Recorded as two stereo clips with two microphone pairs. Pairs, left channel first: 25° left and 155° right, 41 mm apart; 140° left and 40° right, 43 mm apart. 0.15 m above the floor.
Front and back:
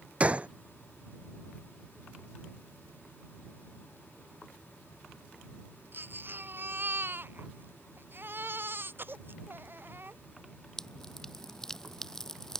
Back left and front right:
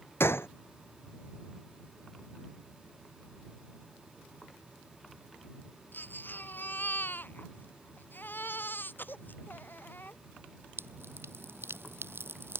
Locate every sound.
0.2 s a gunshot: 150° left
5.9 s a baby crying: 175° left
10.8 s dripping: 50° right